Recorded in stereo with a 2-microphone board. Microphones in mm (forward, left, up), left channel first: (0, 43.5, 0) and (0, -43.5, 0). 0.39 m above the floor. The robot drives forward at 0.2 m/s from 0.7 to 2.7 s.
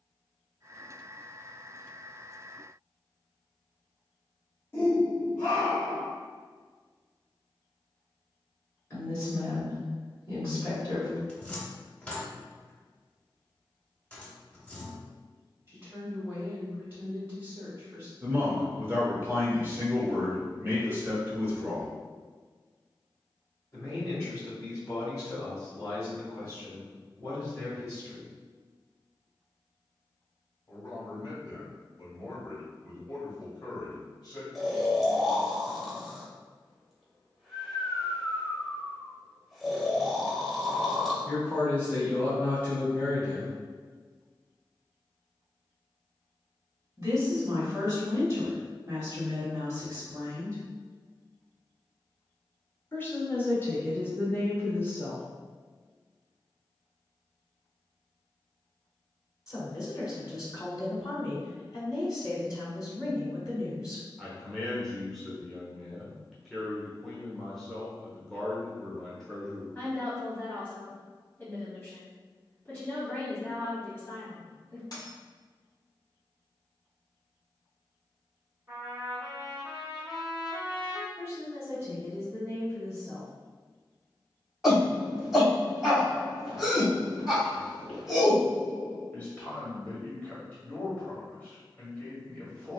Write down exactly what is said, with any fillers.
And this man, the inspector. She turned away and pretended to search for... The monk, without replying a single word, made the step to withdraw. The main interest of these bodies to us lies in the question, what is their history? A robber met them, but Margaret, with wonderful courage, set Your part is that you ought not to have married him. This is my first winter, Master Meadowmouse explained. Person, as I take it, is the name for the self. Some visitors have just called in upon me, and they say the town is ringing with the news. I command you, said the young man, to carry the queen and myself to the garden where my treasure... I'm doubtful of that also, admitted Lucian. But you know Vrain is now out of the asylum. And Person, as I take it, is the name for the self. This time may you kept your promise and gave me a full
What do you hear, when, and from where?
4.7 s a shout: 25° left (ahead or behind), 1.5 m
8.9 s a woman speaking: 30° left (ahead or behind), 1.9 m
11.3 s a cupboard door: 10° left (ahead or behind), 0.8 m
15.7 s a woman speaking: 25° right (ahead or behind), 1.8 m
18.2 s a man speaking: 20° right (ahead or behind), 1.2 m
23.7 s a man speaking: 30° left (ahead or behind), 1.9 m
30.7 s a man speaking: 45° left (ahead or behind), 1.7 m
34.5 s snoring: centre (ahead or behind), 0.8 m
41.2 s a man speaking: 20° left (ahead or behind), 1.0 m
47.0 s a woman speaking: 30° right (ahead or behind), 1.9 m
52.9 s a woman speaking: 25° left (ahead or behind), 0.8 m
59.5 s a woman speaking: 45° left (ahead or behind), 1.2 m
64.2 s a man speaking: 5° left (ahead or behind), 0.8 m
69.8 s a woman speaking: 25° left (ahead or behind), 2.0 m
74.9 s a dropped coin: 50° left (ahead or behind), 1.4 m
78.7 s a trumpet: 15° right (ahead or behind), 1.8 m
81.2 s a woman speaking: 35° left (ahead or behind), 1.3 m
84.6 s a shout: 5° right (ahead or behind), 1.8 m
89.1 s a man speaking: 20° left (ahead or behind), 1.6 m